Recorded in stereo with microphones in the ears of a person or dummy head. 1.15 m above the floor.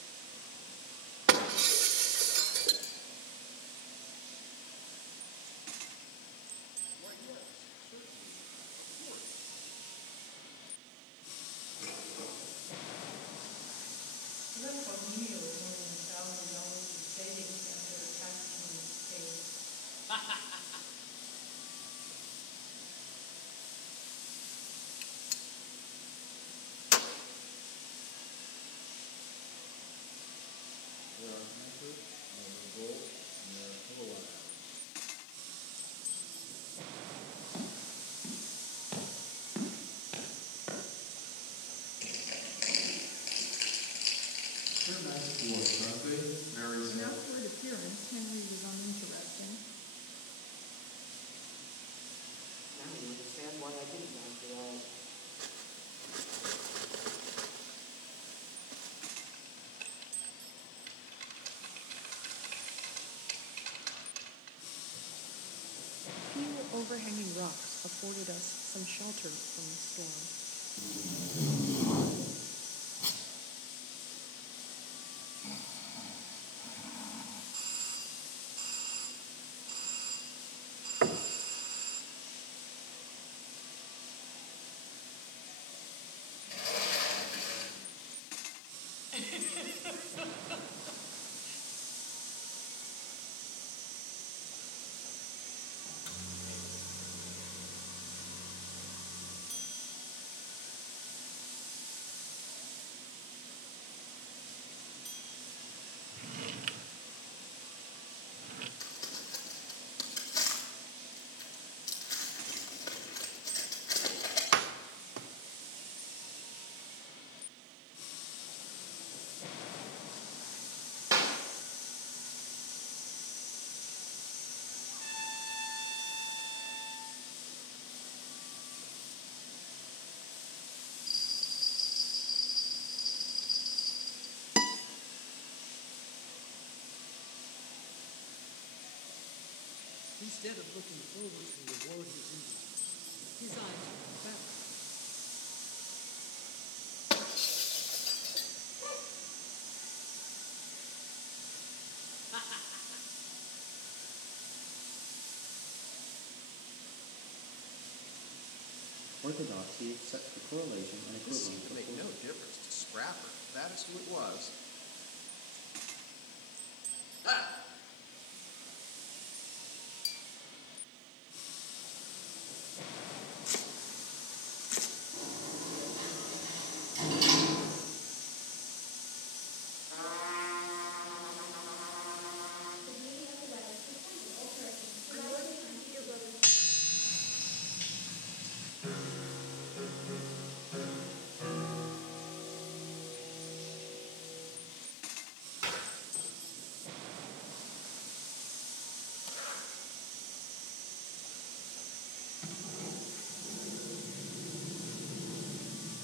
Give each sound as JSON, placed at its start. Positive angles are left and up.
{"t": 1.3, "sound": "breaking glass", "side_deg": -60, "distance_m": 1.3}
{"t": 2.8, "sound": "a bell", "side_deg": 75, "distance_m": 3.0}
{"t": 7.0, "sound": "a man speaking", "side_deg": 45, "distance_m": 1.7}
{"t": 11.8, "sound": "dishes clattering", "side_deg": 75, "distance_m": 7.0}
{"t": 14.6, "sound": "a woman speaking", "side_deg": -5, "distance_m": 8.5}
{"t": 20.1, "sound": "laughter", "side_deg": 40, "distance_m": 2.5}
{"t": 25.0, "sound": "a gunshot", "side_deg": 70, "distance_m": 0.9}
{"t": 31.1, "sound": "a man speaking", "side_deg": 35, "distance_m": 1.9}
{"t": 37.5, "sound": "footsteps", "side_deg": 5, "distance_m": 7.5}
{"t": 42.0, "sound": "crushing", "side_deg": 75, "distance_m": 5.0}
{"t": 44.9, "sound": "a man speaking", "side_deg": 75, "distance_m": 7.5}
{"t": 46.9, "sound": "a woman speaking", "side_deg": 65, "distance_m": 1.4}
{"t": 52.7, "sound": "a man speaking", "side_deg": 5, "distance_m": 3.0}
{"t": 55.4, "sound": "cutlery clinking", "side_deg": -70, "distance_m": 0.8}
{"t": 59.3, "sound": "typing on a keyboard", "side_deg": -45, "distance_m": 2.5}
{"t": 66.2, "sound": "a woman speaking", "side_deg": -40, "distance_m": 0.6}
{"t": 70.8, "sound": "tape being pulled", "side_deg": 15, "distance_m": 2.0}
{"t": 75.4, "sound": "snoring", "side_deg": 20, "distance_m": 1.4}
{"t": 77.5, "sound": "a doorbell", "side_deg": -25, "distance_m": 0.8}
{"t": 81.0, "sound": "knocking", "side_deg": -55, "distance_m": 0.7}
{"t": 86.5, "sound": "a sliding door", "side_deg": 60, "distance_m": 4.0}
{"t": 89.1, "sound": "a giggle", "side_deg": -5, "distance_m": 2.5}
{"t": 95.8, "sound": "a microwave", "side_deg": 30, "distance_m": 3.0}
{"t": 99.5, "sound": "a bell", "side_deg": 5, "distance_m": 3.5}
{"t": 106.1, "sound": "a drawer", "side_deg": -40, "distance_m": 0.6}
{"t": 108.8, "sound": "crumpling", "side_deg": 25, "distance_m": 3.0}
{"t": 114.5, "sound": "a door slam", "side_deg": -65, "distance_m": 0.6}
{"t": 121.1, "sound": "a clap", "side_deg": -15, "distance_m": 3.0}
{"t": 124.9, "sound": "a trumpet", "side_deg": -25, "distance_m": 4.0}
{"t": 131.1, "sound": "a bell", "side_deg": 0, "distance_m": 1.8}
{"t": 134.6, "sound": "a guitar", "side_deg": -10, "distance_m": 0.6}
{"t": 140.2, "sound": "a man speaking", "side_deg": 45, "distance_m": 1.2}
{"t": 147.1, "sound": "breaking glass", "side_deg": 40, "distance_m": 1.4}
{"t": 152.3, "sound": "laughter", "side_deg": 55, "distance_m": 1.6}
{"t": 159.2, "sound": "a man speaking", "side_deg": -50, "distance_m": 1.0}
{"t": 161.1, "sound": "a man speaking", "side_deg": 80, "distance_m": 1.2}
{"t": 167.2, "sound": "a shout", "side_deg": 75, "distance_m": 3.0}
{"t": 170.1, "sound": "a bell", "side_deg": 50, "distance_m": 0.6}
{"t": 173.5, "sound": "chopping", "side_deg": 55, "distance_m": 1.0}
{"t": 175.1, "sound": "a sliding door", "side_deg": -20, "distance_m": 9.5}
{"t": 179.9, "sound": "a trumpet", "side_deg": 85, "distance_m": 6.5}
{"t": 182.9, "sound": "a woman speaking", "side_deg": 45, "distance_m": 5.0}
{"t": 185.1, "sound": "a woman speaking", "side_deg": -10, "distance_m": 4.5}
{"t": 186.4, "sound": "a chime", "side_deg": 5, "distance_m": 1.0}
{"t": 188.8, "sound": "a piano", "side_deg": 5, "distance_m": 6.5}
{"t": 195.6, "sound": "a door slam", "side_deg": -15, "distance_m": 7.5}
{"t": 199.3, "sound": "a zipper", "side_deg": 30, "distance_m": 3.0}
{"t": 202.4, "sound": "a sliding door", "side_deg": 5, "distance_m": 4.0}